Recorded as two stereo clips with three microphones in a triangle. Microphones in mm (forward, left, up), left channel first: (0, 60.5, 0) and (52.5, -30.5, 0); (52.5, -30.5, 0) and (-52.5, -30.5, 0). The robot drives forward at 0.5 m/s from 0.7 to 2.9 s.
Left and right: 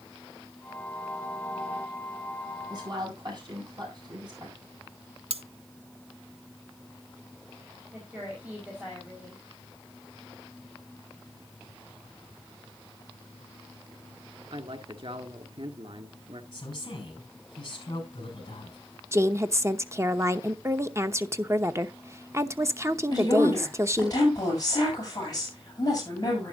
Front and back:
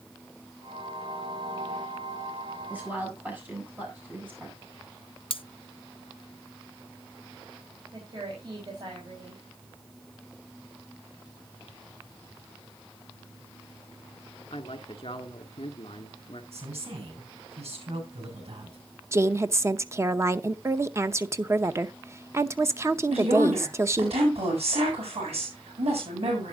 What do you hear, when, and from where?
2.7 s a woman speaking: 105° right, 8 m
5.3 s cutlery clinking: 35° right, 0.7 m
7.9 s a woman speaking: 135° right, 4.5 m
14.5 s a man speaking: 30° right, 2.0 m
16.5 s a woman speaking: 165° left, 6.5 m
19.1 s a woman speaking: 120° right, 0.8 m
23.1 s a woman speaking: 175° left, 7.5 m